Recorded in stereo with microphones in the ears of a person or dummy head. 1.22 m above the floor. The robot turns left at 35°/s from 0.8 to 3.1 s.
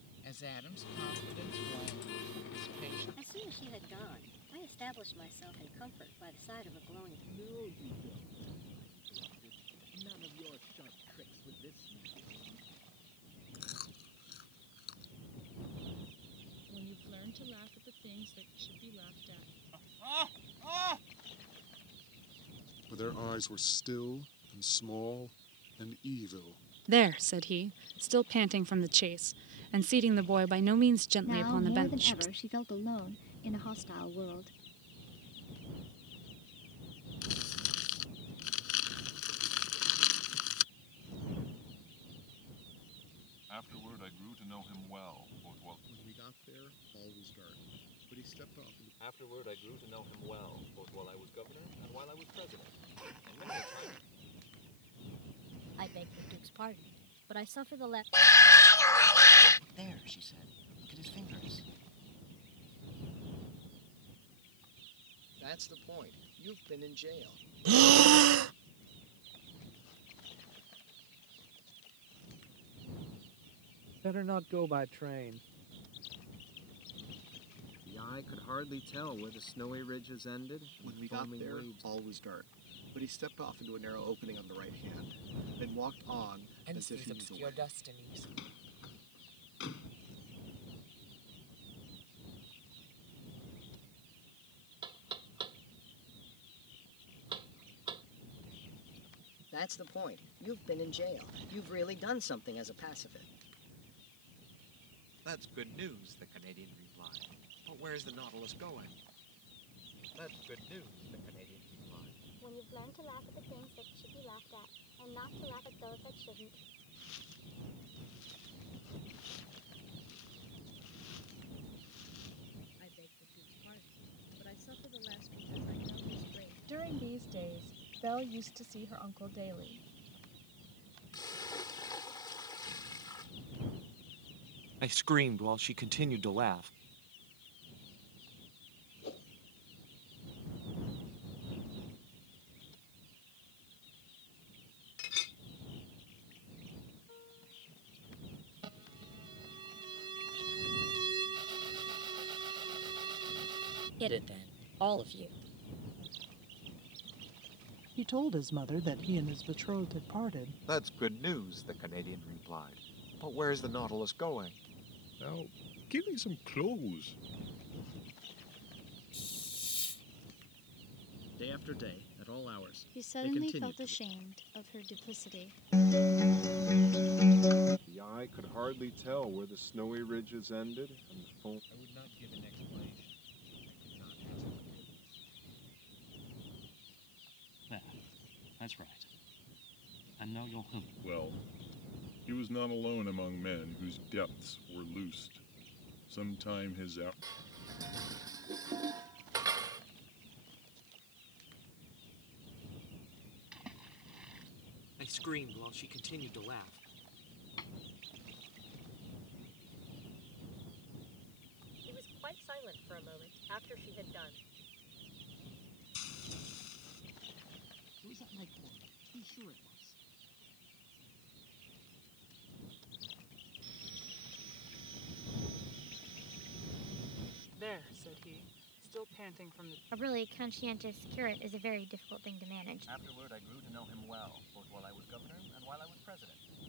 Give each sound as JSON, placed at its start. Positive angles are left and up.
{"t": 0.2, "sound": "a woman speaking", "azimuth_deg": 65}
{"t": 3.2, "sound": "a woman speaking", "side_deg": 10}
{"t": 7.3, "sound": "a man speaking", "side_deg": 10}
{"t": 13.5, "sound": "chewing", "side_deg": 50}
{"t": 16.7, "sound": "a woman speaking", "side_deg": -30}
{"t": 19.7, "sound": "a scream", "side_deg": -15}
{"t": 22.9, "sound": "a man speaking", "side_deg": 25}
{"t": 26.9, "sound": "a woman speaking", "side_deg": -45}
{"t": 31.3, "sound": "a woman speaking", "side_deg": 60}
{"t": 37.2, "sound": "crumpling", "side_deg": 85}
{"t": 43.5, "sound": "a man speaking", "side_deg": 0}
{"t": 45.9, "sound": "a man speaking", "side_deg": 55}
{"t": 49.0, "sound": "a man speaking", "side_deg": 35}
{"t": 53.0, "sound": "a zipper", "side_deg": -5}
{"t": 55.8, "sound": "a woman speaking", "side_deg": -50}
{"t": 58.1, "sound": "a shout", "side_deg": 15}
{"t": 59.6, "sound": "a man speaking", "side_deg": 5}
{"t": 65.4, "sound": "a man speaking", "side_deg": -65}
{"t": 67.7, "sound": "breathing", "side_deg": -75}
{"t": 74.0, "sound": "a man speaking", "side_deg": -45}
{"t": 77.9, "sound": "a man speaking", "side_deg": 20}
{"t": 80.8, "sound": "a man speaking", "side_deg": -75}
{"t": 86.7, "sound": "a woman speaking", "side_deg": -60}
{"t": 88.2, "sound": "a door slam", "side_deg": 65}
{"t": 94.8, "sound": "knocking", "side_deg": -25}
{"t": 99.5, "sound": "a man speaking", "side_deg": 65}
{"t": 105.2, "sound": "a man speaking", "side_deg": -65}
{"t": 110.2, "sound": "a man speaking", "side_deg": 5}
{"t": 112.4, "sound": "a woman speaking", "side_deg": 25}
{"t": 117.0, "sound": "footsteps", "side_deg": 75}
{"t": 122.8, "sound": "a woman speaking", "side_deg": 60}
{"t": 126.7, "sound": "a woman speaking", "side_deg": -20}
{"t": 131.1, "sound": "a splash", "side_deg": 20}
{"t": 134.8, "sound": "a man speaking", "side_deg": -50}
{"t": 139.0, "sound": "a whoosh", "side_deg": 65}
{"t": 145.0, "sound": "a clink", "side_deg": 65}
{"t": 147.1, "sound": "a piano", "side_deg": 55}
{"t": 148.6, "sound": "an alarm", "side_deg": -25}
{"t": 154.0, "sound": "a woman speaking", "side_deg": -30}
{"t": 158.0, "sound": "a woman speaking", "side_deg": -20}
{"t": 160.7, "sound": "a man speaking", "side_deg": 15}
{"t": 165.2, "sound": "a man speaking", "side_deg": 45}
{"t": 169.1, "sound": "a hiss", "side_deg": 30}
{"t": 171.4, "sound": "a man speaking", "side_deg": 75}
{"t": 172.9, "sound": "a woman speaking", "side_deg": 30}
{"t": 175.7, "sound": "a guitar", "side_deg": 10}
{"t": 177.9, "sound": "a man speaking", "side_deg": -10}
{"t": 181.7, "sound": "a man speaking", "side_deg": 60}
{"t": 187.7, "sound": "a man speaking", "side_deg": 40}
{"t": 191.0, "sound": "a man speaking", "side_deg": 55}
{"t": 197.2, "sound": "dishes clattering", "side_deg": -20}
{"t": 203.5, "sound": "a splash", "side_deg": -5}
{"t": 205.0, "sound": "a man speaking", "side_deg": 85}
{"t": 207.6, "sound": "a cupboard door", "side_deg": 25}
{"t": 211.9, "sound": "a woman speaking", "side_deg": -10}
{"t": 215.9, "sound": "frying", "side_deg": 85}
{"t": 218.0, "sound": "a man speaking", "side_deg": 25}
{"t": 223.6, "sound": "sawing", "side_deg": -30}
{"t": 227.6, "sound": "a woman speaking", "side_deg": -5}
{"t": 229.9, "sound": "a woman speaking", "side_deg": -50}
{"t": 232.9, "sound": "a man speaking", "side_deg": -20}